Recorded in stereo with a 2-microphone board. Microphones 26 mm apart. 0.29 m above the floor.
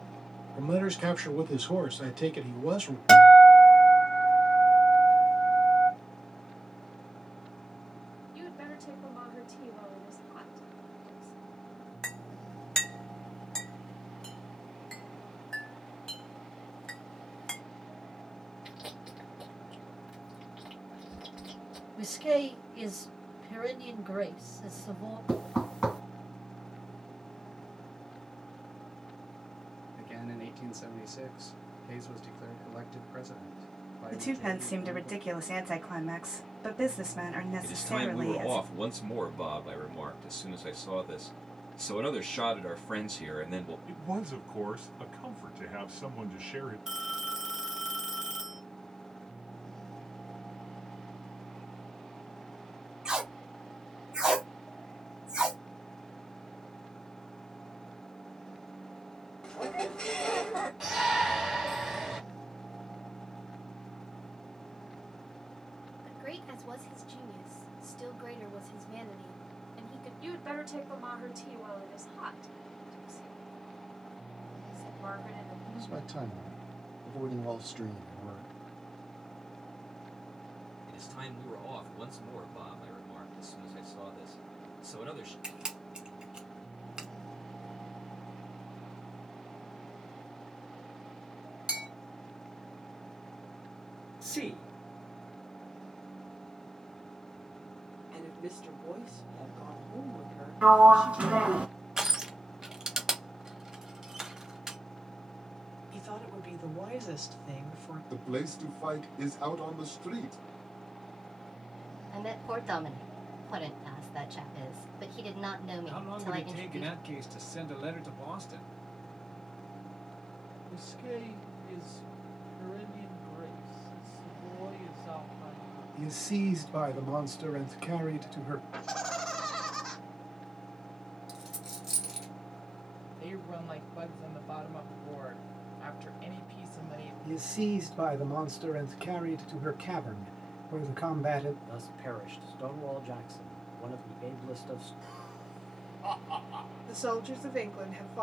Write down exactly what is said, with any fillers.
Promoter's capture with his horse. I take it he was. You had better take Mama her tea while it is hot. Whiskey is Pyrenean Grace. It's Savoy. Again in eighteen seventy-six, Hayes was declared elected president. The two pence seemed a ridiculous anticlimax, but businessmen are necessarily... It is time we were off once more, Bob, I remarked as soon as I saw this. So another shot at our friends here, and then we'll... It was, of course, a comfort to have someone to share it. Great as was his genius, still greater was his vanity, and he could... You had better take Mama her tea while it is hot, said Margaret in a... What is my time on? Avoiding all strain and work. It is time we were off once more, Bob, I remarked as soon as I saw this. So another... Sh C. Mister Boyce had gone home with her. He thought it would be the wisest thing for... The place to fight is out on the street. I met poor Dominic. What an ass that chap is. But he did not know me. How long would it take in that case to send a letter to Boston? Whiskey is Pyrenean Grace. Savoy is out by... He is seized by the monster and carried to her. They run like bugs on the bottom of the board after any piece of money. He is seized by the monster and carried to her cavern, where the combatant thus perished Stonewall Jackson, one of the ablest of... The soldiers of England have fought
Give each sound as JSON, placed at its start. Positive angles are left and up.
{"t": 0.6, "sound": "a man speaking", "side_deg": -25, "distance_m": 0.9}
{"t": 3.1, "sound": "a guitar", "side_deg": 30, "distance_m": 1.1}
{"t": 8.3, "sound": "a woman speaking", "side_deg": 0, "distance_m": 1.4}
{"t": 12.0, "sound": "a clink", "side_deg": 20, "distance_m": 0.8}
{"t": 18.6, "sound": "chewing", "side_deg": -25, "distance_m": 1.1}
{"t": 22.0, "sound": "a man speaking", "side_deg": 0, "distance_m": 1.0}
{"t": 25.3, "sound": "knocking", "side_deg": 25, "distance_m": 1.6}
{"t": 30.0, "sound": "a man speaking", "side_deg": 0, "distance_m": 1.5}
{"t": 34.1, "sound": "a woman speaking", "side_deg": -25, "distance_m": 1.3}
{"t": 37.6, "sound": "a man speaking", "side_deg": 15, "distance_m": 2.0}
{"t": 43.9, "sound": "a man speaking", "side_deg": -45, "distance_m": 1.4}
{"t": 46.9, "sound": "a phone ringing", "side_deg": -20, "distance_m": 1.0}
{"t": 53.0, "sound": "tape being pulled", "side_deg": -35, "distance_m": 1.0}
{"t": 59.4, "sound": "a squeak", "side_deg": 30, "distance_m": 0.6}
{"t": 60.8, "sound": "a shout", "side_deg": -25, "distance_m": 1.7}
{"t": 66.0, "sound": "a woman speaking", "side_deg": 10, "distance_m": 1.2}
{"t": 70.2, "sound": "a woman speaking", "side_deg": -15, "distance_m": 1.9}
{"t": 75.7, "sound": "a man speaking", "side_deg": -10, "distance_m": 1.7}
{"t": 80.9, "sound": "a man speaking", "side_deg": -20, "distance_m": 1.9}
{"t": 85.4, "sound": "a camera shutter", "side_deg": -40, "distance_m": 0.9}
{"t": 91.7, "sound": "a bell", "side_deg": -45, "distance_m": 0.6}
{"t": 94.2, "sound": "a man speaking", "side_deg": 5, "distance_m": 1.3}
{"t": 98.1, "sound": "a woman speaking", "side_deg": -35, "distance_m": 1.2}
{"t": 100.6, "sound": "a sliding door", "side_deg": -65, "distance_m": 1.2}
{"t": 102.0, "sound": "crushing", "side_deg": -25, "distance_m": 0.6}
{"t": 105.9, "sound": "a woman speaking", "side_deg": -15, "distance_m": 1.9}
{"t": 108.1, "sound": "a man speaking", "side_deg": -25, "distance_m": 1.2}
{"t": 112.1, "sound": "a woman speaking", "side_deg": -30, "distance_m": 1.9}
{"t": 115.9, "sound": "a man speaking", "side_deg": -10, "distance_m": 1.2}
{"t": 120.7, "sound": "a man speaking", "side_deg": -10, "distance_m": 1.8}
{"t": 126.0, "sound": "a man speaking", "side_deg": 0, "distance_m": 1.0}
{"t": 128.7, "sound": "laughter", "side_deg": 25, "distance_m": 1.3}
{"t": 131.3, "sound": "a dropped coin", "side_deg": -15, "distance_m": 1.1}
{"t": 133.2, "sound": "a woman speaking", "side_deg": 30, "distance_m": 1.1}
{"t": 137.2, "sound": "a man speaking", "side_deg": -45, "distance_m": 1.2}
{"t": 141.6, "sound": "a man speaking", "side_deg": -15, "distance_m": 1.0}
{"t": 145.0, "sound": "laughter", "side_deg": -30, "distance_m": 1.9}
{"t": 146.9, "sound": "a woman speaking", "side_deg": -30, "distance_m": 1.5}